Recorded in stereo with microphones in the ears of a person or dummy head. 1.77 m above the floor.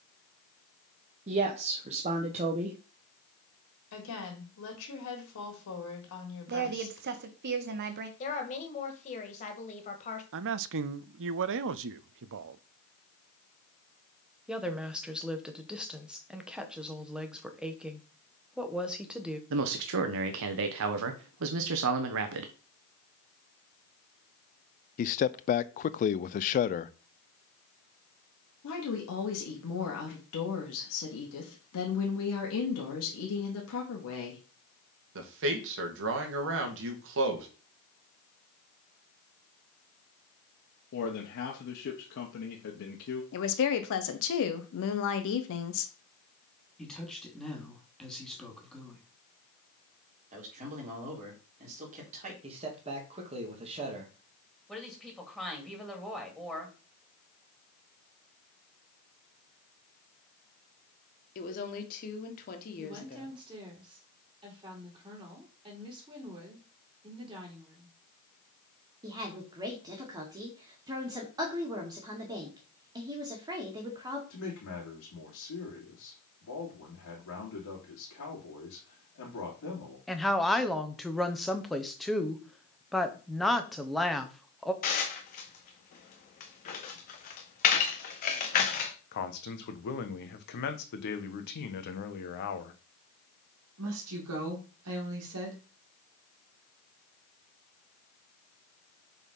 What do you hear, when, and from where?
1.3 s a woman speaking: 35° right (ahead or behind), 1.1 m
3.9 s a woman speaking: 80° left, 3 m
6.5 s a woman speaking: 50° right (ahead or behind), 1.2 m
8.2 s a woman speaking: 35° left (ahead or behind), 1.9 m
10.3 s a man speaking: 60° right (ahead or behind), 0.5 m
14.5 s a woman speaking: centre (ahead or behind), 1.2 m
19.5 s a man speaking: 60° right (ahead or behind), 1.0 m
25.0 s a man speaking: 35° left (ahead or behind), 0.5 m
28.6 s a woman speaking: 85° left, 2 m
35.1 s a man speaking: 70° right (ahead or behind), 1.9 m
40.9 s a man speaking: 60° left (ahead or behind), 1.5 m
43.3 s a woman speaking: 75° left (ahead or behind), 1.3 m
46.8 s a man speaking: centre (ahead or behind), 2.5 m
50.3 s a man speaking: 40° right (ahead or behind), 3.5 m
52.4 s a man speaking: 35° right (ahead or behind), 2.0 m
54.7 s a woman speaking: 10° left (ahead or behind), 2.5 m
61.4 s a woman speaking: 45° left (ahead or behind), 1.7 m
62.8 s a woman speaking: 30° right (ahead or behind), 3.5 m
69.0 s a woman speaking: 15° right (ahead or behind), 1.7 m
74.3 s a man speaking: 75° left (ahead or behind), 3 m
80.1 s a woman speaking: 5° left (ahead or behind), 1.0 m
84.8 s dishes clattering: 45° left (ahead or behind), 1.4 m
89.1 s a man speaking: 60° left (ahead or behind), 1.3 m
93.8 s a woman speaking: 85° right, 2.5 m